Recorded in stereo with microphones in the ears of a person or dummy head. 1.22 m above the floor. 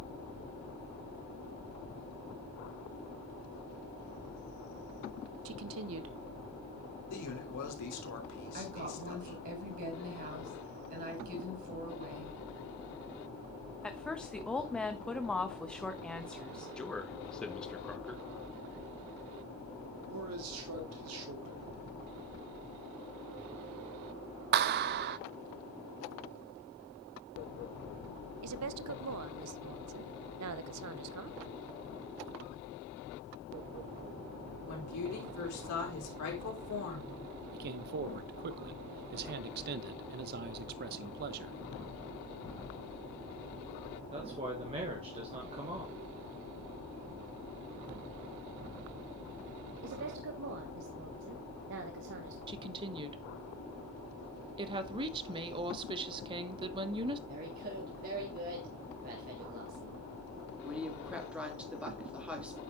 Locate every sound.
5.5 s a woman speaking: 45° right (ahead or behind), 0.6 m
7.1 s a man speaking: 80° left, 3 m
8.5 s a woman speaking: 50° right (ahead or behind), 4.5 m
13.8 s a woman speaking: 10° left (ahead or behind), 1.1 m
16.8 s a man speaking: centre (ahead or behind), 1.5 m
20.1 s a man speaking: 85° right, 3 m
24.5 s a clap: 55° right (ahead or behind), 0.5 m
28.4 s a woman speaking: 70° right (ahead or behind), 0.6 m
34.7 s a woman speaking: 80° left, 4 m
37.5 s a man speaking: 55° right (ahead or behind), 0.6 m
44.1 s a man speaking: 35° right (ahead or behind), 1.2 m
49.8 s a woman speaking: 65° right (ahead or behind), 1.3 m
52.5 s a woman speaking: 30° right (ahead or behind), 1.1 m
57.3 s a woman speaking: 50° right (ahead or behind), 2.5 m
60.6 s a woman speaking: 10° right (ahead or behind), 3 m